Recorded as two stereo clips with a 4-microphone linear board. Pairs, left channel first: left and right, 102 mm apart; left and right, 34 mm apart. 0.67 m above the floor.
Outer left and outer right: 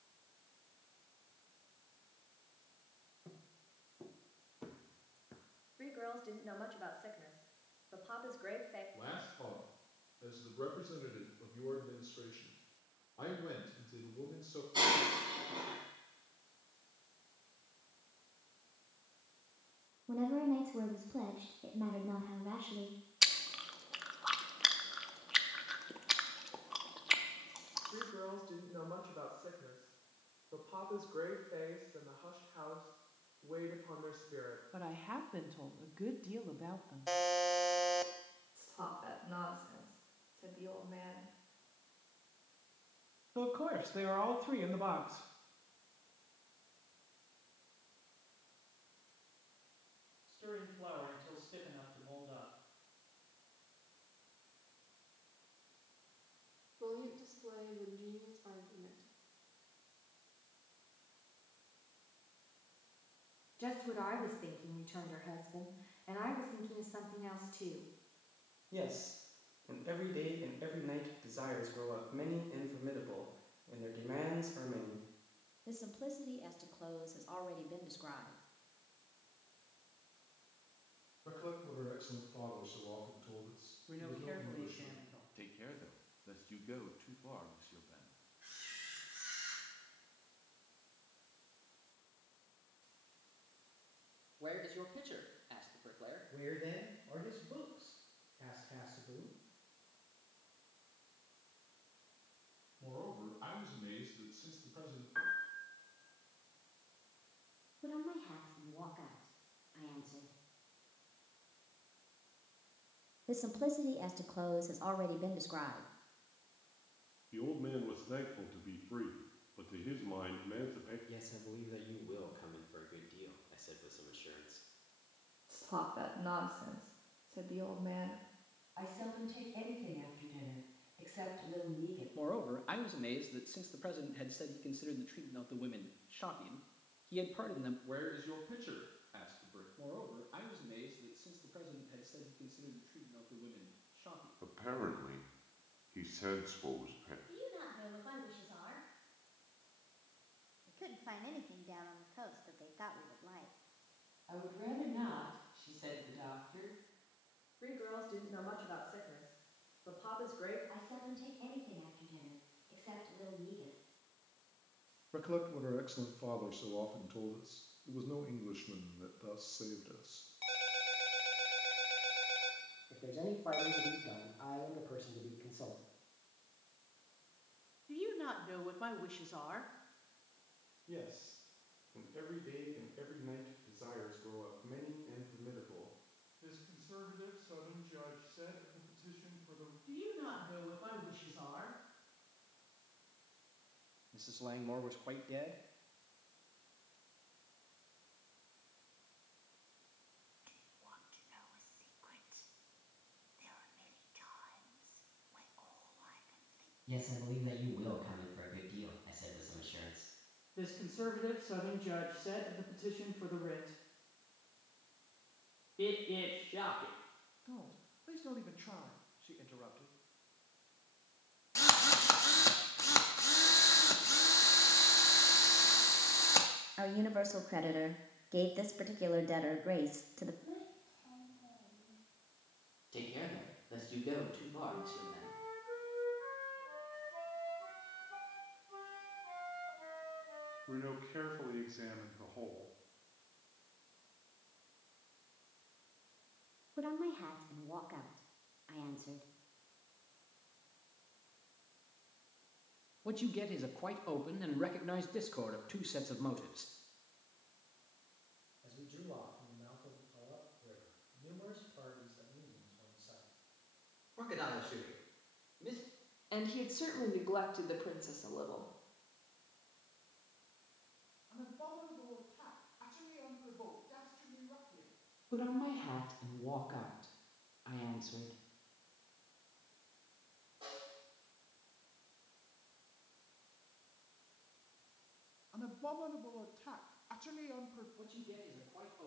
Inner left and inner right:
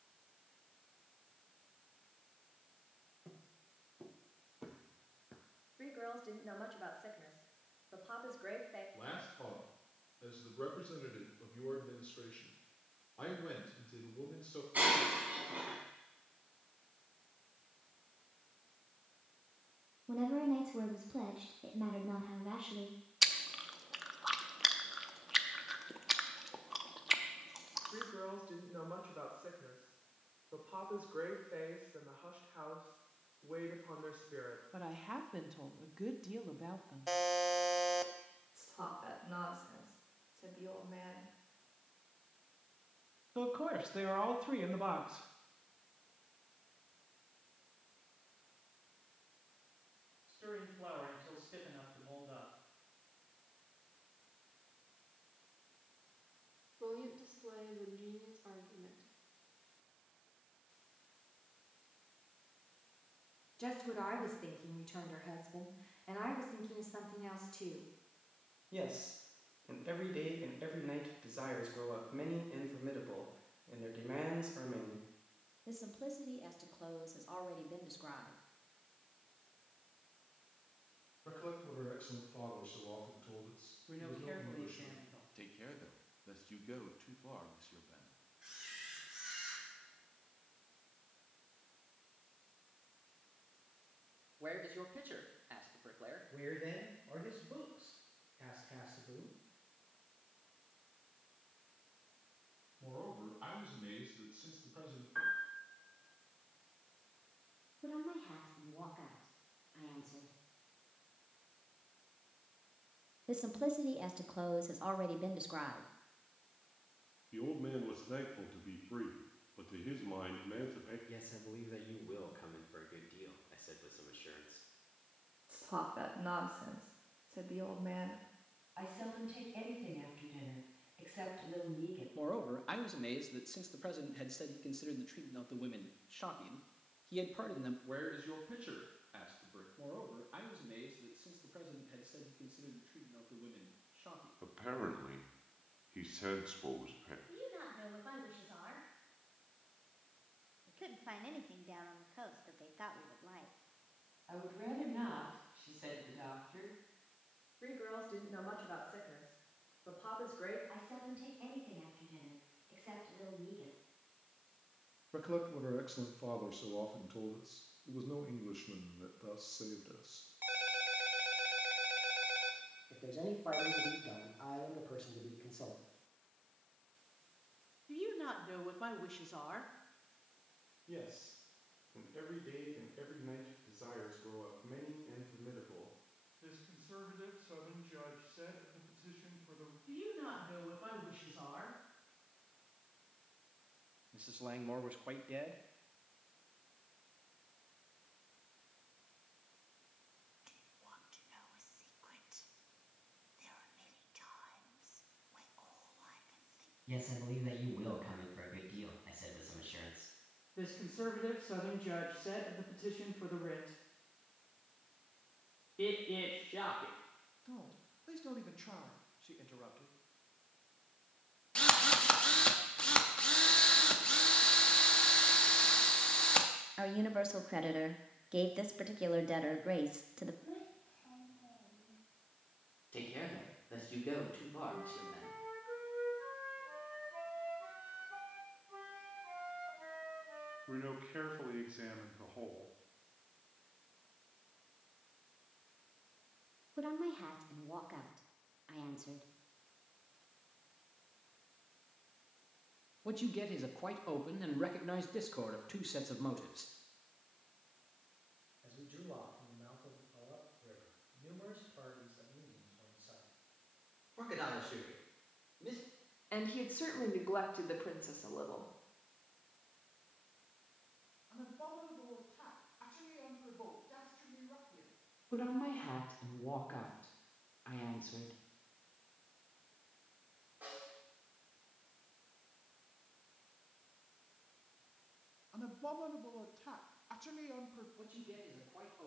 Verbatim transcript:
Three girls didn't know much about sickness, but Papa's grave fa- Last autumn, as the representative of your administration, I went into the women's suffrage. Whenever a knight's word was pledged, it mattered not how rashly. Three girls didn't know much about sickness, but Papa's grave face and the hushed house weighed upon their spirit. But I have been told a good deal about them. Stop that nonsense, said the old man. Of course, they are all three in the box. Stir in flour until stiff enough to mold up. Brilliant display of ingenious argument. Just what I was thinking, returned her husband, and I was thinking of something else too. Yes, and every day and every night desires grow up many and formidable, and their demands are many. The simplicity as to clothes has already been described. Recollect what our excellent father so often told us. We know carefully examine them. Take care, though, lest you go too far, Monsieur Ben. Where is your pitcher? Asked the bricklayer. Where, then, are his books? Asked Hassebu. Moreover, I was amazed that since the president... Put on my hat and walk out, I answered. The simplicity as to clothes has already been described. The old man was thankful to be free, but to his mind, emancipation... Yes, I believe that you will come in for a good deal, I said with some assurance. Stop that nonsense, said the old man. I seldom take anything after dinner, except a little Negan. Moreover, I was amazed that since the president had said he considered the treatment of the women shocking, he had pardoned them. Where is your pitcher? Asked the brick. Moreover, I was amazed that since the president had said he considered the treatment of the women shocking. Apparently, he sensed what was pet. Do you not know what my wishes are? We couldn't find anything down on the coast that they thought we would like. I would rather not, she said to the doctor. Three girls didn't know much about sickness, but Papa's grave... I seldom take anything after dinner, except a little Negan. Recollect what our excellent father so often told us. It was no Englishman that thus saved us. If there's any fighting to be done, I am the person to be consulted. Do you not know what my wishes are? Yes, and every day and every night desires grow up many and formidable. This conservative southern judge said of the petition for the... Do you not know what my wishes are? Missus Langmore was quite dead? Do you want to know a secret? There are many times when all I can think... Yes, I believe that you will come in for a good deal, I said with some assurance. This conservative southern judge said of the petition for the writ. It is shocking. Don't. Please don't even try, she interrupted. Our universal creditor gave this particular debtor grace to the... Take care, though, lest you go too far, Monsieur Ben. Bruno carefully examined the hole. Put on my hat and walk out, I answered. What you get is a quite open and recognized discord of two sets of motives. As we drew off from the mouth of the Pala River, numerous parties of Indians were in sight. Crocodile shooting. Miss... And he had certainly neglected the princess a little. An abominable attack, utterly unprovoked, dastardly ruffian. Put on my hat and walk out, I answered. An abominable attack, utterly unprovoked. What you get is a quite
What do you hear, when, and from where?
3.2 s footsteps: 15° right (ahead or behind), 2.5 m; by 5.4 s 30° left (ahead or behind), 0.8 m
5.8 s a woman speaking: 5° right (ahead or behind), 1.3 m
8.9 s a man speaking: 40° left (ahead or behind), 1.8 m
14.7 s breaking glass: 50° right (ahead or behind), 2.5 m
20.1 s a woman speaking: 25° right (ahead or behind), 0.8 m
23.2 s chewing: 5° right (ahead or behind), 0.5 m
27.9 s a woman speaking: 50° right (ahead or behind), 2 m
34.7 s a woman speaking: 15° right (ahead or behind), 0.8 m
37.1 s a buzzer: centre (ahead or behind), 0.6 m
38.5 s a woman speaking: 15° right (ahead or behind), 1.8 m
43.4 s a man speaking: 25° right (ahead or behind), 0.8 m
50.3 s a man speaking: 65° right (ahead or behind), 3 m
56.8 s a woman speaking: 40° right (ahead or behind), 1.7 m
63.6 s a woman speaking: 20° left (ahead or behind), 1.6 m
68.7 s a man speaking: 30° right (ahead or behind), 2.5 m
75.7 s a woman speaking: centre (ahead or behind), 1.2 m
81.2 s a man speaking: 50° left (ahead or behind), 2.5 m
83.9 s a man speaking: 10° right (ahead or behind), 1.2 m
85.3 s a man speaking: 20° left (ahead or behind), 0.9 m
88.4 s a camera shutter: 20° right (ahead or behind), 2 m
94.4 s a man speaking: 65° right (ahead or behind), 1.1 m
96.3 s a man speaking: 45° right (ahead or behind), 2 m
102.8 s a man speaking: 40° right (ahead or behind), 4 m
105.2 s a piano: centre (ahead or behind), 2 m
107.8 s a woman speaking: 10° left (ahead or behind), 1.5 m
113.3 s a woman speaking: 30° right (ahead or behind), 0.7 m
117.3 s a man speaking: 20° left (ahead or behind), 1.1 m
121.1 s a man speaking: 65° left (ahead or behind), 1.6 m
125.5 s a woman speaking: 45° right (ahead or behind), 0.7 m
128.8 s a woman speaking: 40° right (ahead or behind), 4 m
132.2 s a man speaking: 15° left (ahead or behind), 0.8 m
137.8 s a man speaking: 35° right (ahead or behind), 1.1 m
139.8 s a man speaking: 40° right (ahead or behind), 1.1 m
144.4 s a man speaking: 30° right (ahead or behind), 1.1 m
147.3 s a woman speaking: 65° right (ahead or behind), 3 m
150.7 s a woman speaking: 30° right (ahead or behind), 0.9 m
154.3 s a woman speaking: 45° right (ahead or behind), 4 m
157.6 s a woman speaking: 40° left (ahead or behind), 1.8 m
160.7 s a woman speaking: 50° right (ahead or behind), 4 m
165.1 s a man speaking: centre (ahead or behind), 0.7 m
170.4 s a ringtone: 80° right, 0.8 m
172.9 s a man speaking: 20° left (ahead or behind), 1.8 m
177.9 s a woman speaking: 5° left (ahead or behind), 1.1 m
180.9 s a man speaking: 25° right (ahead or behind), 1.8 m
186.4 s a woman speaking: 50° right (ahead or behind), 2.5 m
189.8 s a woman speaking: 45° right (ahead or behind), 4 m
194.1 s a man speaking: 40° right (ahead or behind), 0.7 m
200.4 s whispering: 20° right (ahead or behind), 0.6 m
206.9 s a man speaking: 50° right (ahead or behind), 4 m
210.6 s a woman speaking: 40° left (ahead or behind), 1.2 m
217.4 s a man speaking: 20° left (ahead or behind), 1.1 m
221.6 s a drill: 30° left (ahead or behind), 0.6 m
226.8 s a woman speaking: 25° right (ahead or behind), 0.6 m
230.4 s a child speaking: 45° left (ahead or behind), 2.5 m
232.9 s a man speaking: 55° left (ahead or behind), 2 m
234.7 s a flute: 55° right (ahead or behind), 1.7 m
240.7 s a man speaking: 40° right (ahead or behind), 1.3 m
246.8 s a woman speaking: 20° right (ahead or behind), 1.0 m
253.1 s a man speaking: 5° left (ahead or behind), 0.7 m
258.6 s a man speaking: 65° right (ahead or behind), 3 m
264.2 s a man speaking: 10° right (ahead or behind), 3 m
266.3 s a woman speaking: 60° left (ahead or behind), 1.2 m
271.3 s a woman speaking: 35° left (ahead or behind), 3 m
275.3 s a woman speaking: 55° left (ahead or behind), 1.7 m
280.6 s a snare drum: 60° right (ahead or behind), 3 m
285.5 s a woman speaking: 5° left (ahead or behind), 0.8 m
288.0 s a man speaking: 55° right (ahead or behind), 1.7 m